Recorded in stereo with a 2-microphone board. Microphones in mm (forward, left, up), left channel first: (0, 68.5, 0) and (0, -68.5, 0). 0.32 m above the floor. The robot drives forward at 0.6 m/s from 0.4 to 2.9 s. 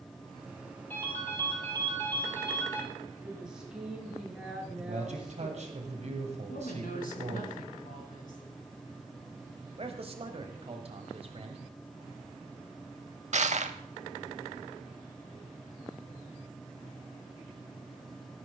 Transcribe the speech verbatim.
With the scheme we have now. Magic touch of the beautiful, the secret story. Where's the slugger? Called Tom to his friend.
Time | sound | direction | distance
0.9 | a ringtone | 15° left (ahead or behind) | 6.5 m
3.2 | a woman speaking | 5° right (ahead or behind) | 4 m
4.7 | a man speaking | 55° right (ahead or behind) | 2 m
6.4 | a woman speaking | 65° left (ahead or behind) | 3 m
9.8 | a man speaking | 45° right (ahead or behind) | 1.4 m
13.3 | crushing | 55° right (ahead or behind) | 0.7 m